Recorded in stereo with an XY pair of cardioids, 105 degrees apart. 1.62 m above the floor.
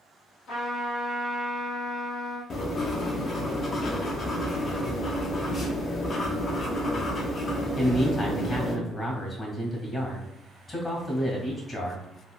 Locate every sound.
0.5 s a trumpet: 70° left, 1.5 m
2.5 s writing: 50° left, 0.6 m
7.8 s a man speaking: 40° left, 1.9 m